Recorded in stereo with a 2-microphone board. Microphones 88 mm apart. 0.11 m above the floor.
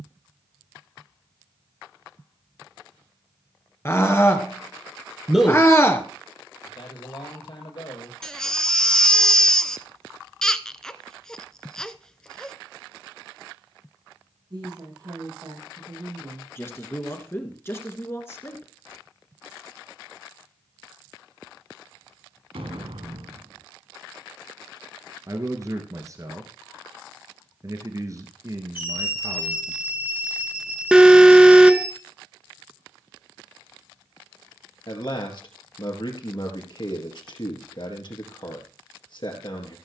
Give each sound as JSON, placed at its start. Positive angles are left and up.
{"t": 3.9, "sound": "a scream", "side_deg": 25, "distance_m": 1.8}
{"t": 5.3, "sound": "a man speaking", "side_deg": -5, "distance_m": 1.8}
{"t": 6.7, "sound": "a man speaking", "side_deg": 65, "distance_m": 3.5}
{"t": 8.2, "sound": "a baby crying", "side_deg": 5, "distance_m": 0.8}
{"t": 14.5, "sound": "a woman speaking", "side_deg": -50, "distance_m": 9.5}
{"t": 16.6, "sound": "a man speaking", "side_deg": 25, "distance_m": 1.8}
{"t": 22.6, "sound": "an explosion", "side_deg": -80, "distance_m": 3.0}
{"t": 25.3, "sound": "a man speaking", "side_deg": -35, "distance_m": 1.9}
{"t": 28.8, "sound": "a scream", "side_deg": -20, "distance_m": 4.5}
{"t": 30.9, "sound": "an alarm", "side_deg": -10, "distance_m": 0.9}
{"t": 34.9, "sound": "a man speaking", "side_deg": 55, "distance_m": 3.0}